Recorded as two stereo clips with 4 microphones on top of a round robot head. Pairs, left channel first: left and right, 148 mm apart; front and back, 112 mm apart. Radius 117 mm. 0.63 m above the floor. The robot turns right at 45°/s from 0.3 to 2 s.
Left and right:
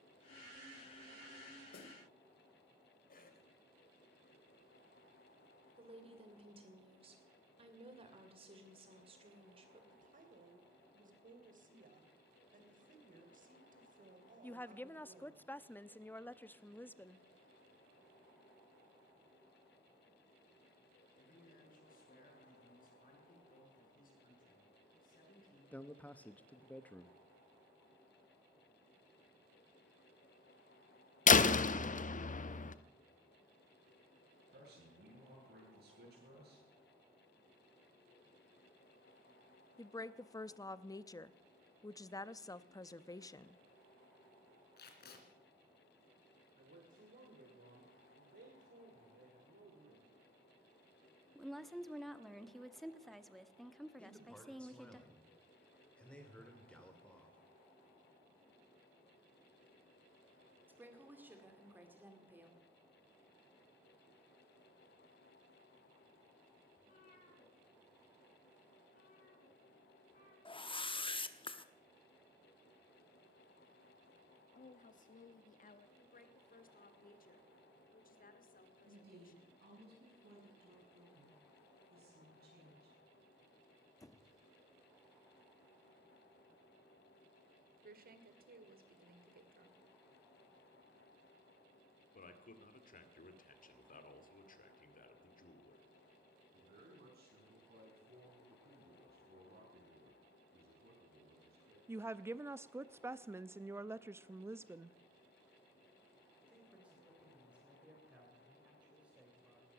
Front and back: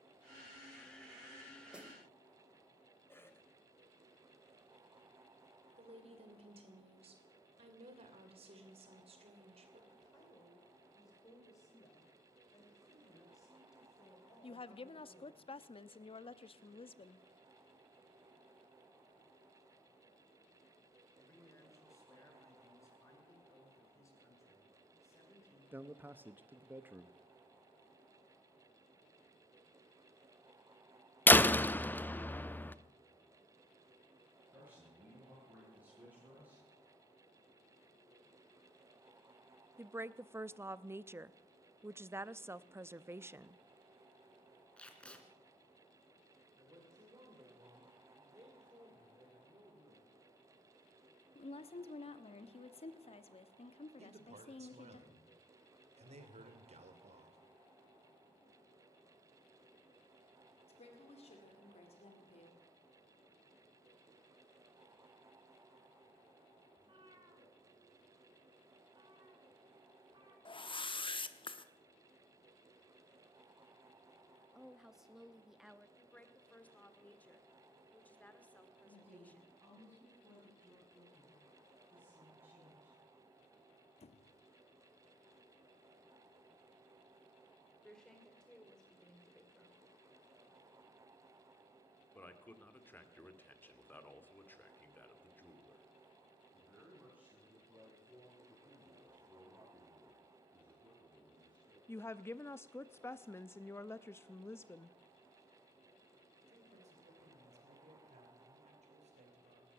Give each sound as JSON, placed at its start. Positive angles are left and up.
{"t": 1.7, "sound": "a snare drum", "azimuth_deg": 100, "distance_m": 2.5}
{"t": 3.1, "sound": "a cough", "azimuth_deg": 70, "distance_m": 3.0}
{"t": 5.8, "sound": "a woman speaking", "azimuth_deg": -145, "distance_m": 2.5}
{"t": 9.9, "sound": "a woman speaking", "azimuth_deg": -65, "distance_m": 3.0}
{"t": 14.4, "sound": "a woman speaking", "azimuth_deg": 15, "distance_m": 0.8}
{"t": 21.2, "sound": "a man speaking", "azimuth_deg": 65, "distance_m": 8.0}
{"t": 25.7, "sound": "a man speaking", "azimuth_deg": 155, "distance_m": 0.7}
{"t": 31.3, "sound": "a door slam", "azimuth_deg": 75, "distance_m": 0.8}
{"t": 34.5, "sound": "a man speaking", "azimuth_deg": -100, "distance_m": 10.0}
{"t": 39.8, "sound": "a woman speaking", "azimuth_deg": 135, "distance_m": 0.6}
{"t": 44.8, "sound": "tape being pulled", "azimuth_deg": 80, "distance_m": 2.5}
{"t": 46.6, "sound": "a man speaking", "azimuth_deg": -110, "distance_m": 3.0}
{"t": 51.4, "sound": "a woman speaking", "azimuth_deg": 0, "distance_m": 1.1}
{"t": 54.0, "sound": "a man speaking", "azimuth_deg": 175, "distance_m": 2.5}
{"t": 60.7, "sound": "a woman speaking", "azimuth_deg": -15, "distance_m": 2.5}
{"t": 66.8, "sound": "a cat meowing", "azimuth_deg": 135, "distance_m": 4.5}
{"t": 70.5, "sound": "a whoosh", "azimuth_deg": 40, "distance_m": 1.1}
{"t": 74.5, "sound": "a woman speaking", "azimuth_deg": 95, "distance_m": 0.8}
{"t": 76.0, "sound": "a woman speaking", "azimuth_deg": 80, "distance_m": 2.0}
{"t": 78.8, "sound": "a woman speaking", "azimuth_deg": -100, "distance_m": 8.5}
{"t": 84.0, "sound": "a squeak", "azimuth_deg": 20, "distance_m": 0.5}
{"t": 87.8, "sound": "a woman speaking", "azimuth_deg": -85, "distance_m": 2.0}
{"t": 92.2, "sound": "a man speaking", "azimuth_deg": 75, "distance_m": 2.0}
{"t": 96.5, "sound": "a man speaking", "azimuth_deg": -100, "distance_m": 6.5}
{"t": 101.9, "sound": "a woman speaking", "azimuth_deg": -35, "distance_m": 0.5}
{"t": 106.5, "sound": "a man speaking", "azimuth_deg": -170, "distance_m": 3.5}